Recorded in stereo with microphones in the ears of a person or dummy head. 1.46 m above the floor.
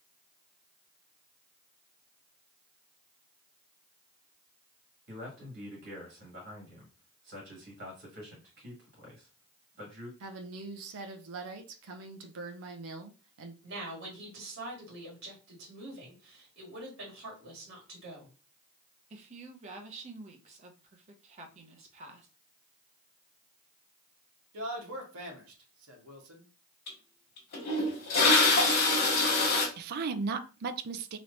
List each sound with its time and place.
5.1 s a man speaking: 60° right (ahead or behind), 2 m
10.2 s a woman speaking: 70° right (ahead or behind), 0.7 m
13.6 s a woman speaking: 65° right (ahead or behind), 1.8 m
19.1 s a woman speaking: 40° right (ahead or behind), 0.9 m
24.5 s a man speaking: 85° right, 1.3 m
26.9 s a toilet flushing: 55° left (ahead or behind), 1.5 m
29.8 s a woman speaking: 55° right (ahead or behind), 0.5 m